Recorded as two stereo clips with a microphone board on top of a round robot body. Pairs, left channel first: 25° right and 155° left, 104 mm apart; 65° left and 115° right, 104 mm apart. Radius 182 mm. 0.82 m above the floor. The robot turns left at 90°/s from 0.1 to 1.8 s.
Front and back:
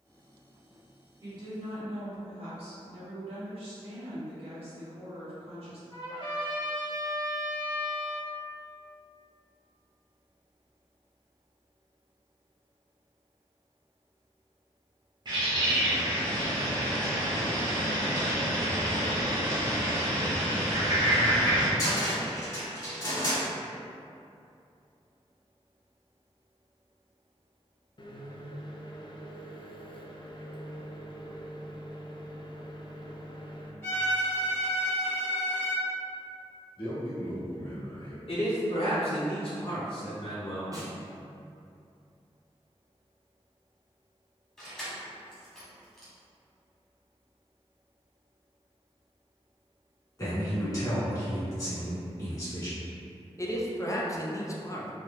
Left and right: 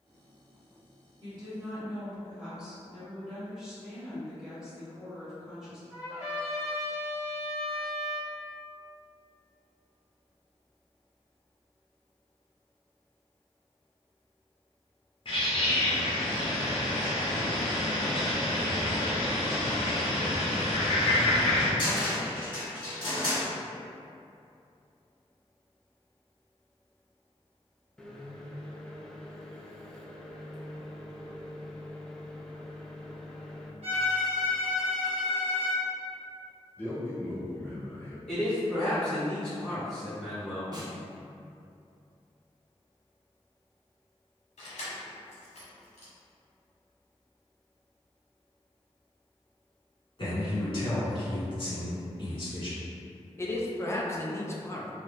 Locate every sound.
1.2 s a woman speaking: 140° right, 1.6 m; by 5.8 s 165° left, 1.6 m
5.9 s a trumpet: 35° right, 1.5 m
15.2 s a bird: 110° left, 0.7 m
21.8 s a cupboard door: 30° left, 1.8 m
28.0 s a microwave: 15° right, 0.6 m
33.8 s a violin: 90° right, 0.6 m
36.8 s a man speaking: 5° left, 1.6 m
38.3 s a man speaking: 15° right, 2.0 m
40.7 s a snare drum: 155° right, 0.9 m
44.6 s keys jangling: 60° left, 1.0 m
50.2 s a man speaking: 30° left, 1.8 m
53.4 s a man speaking: 20° left, 0.7 m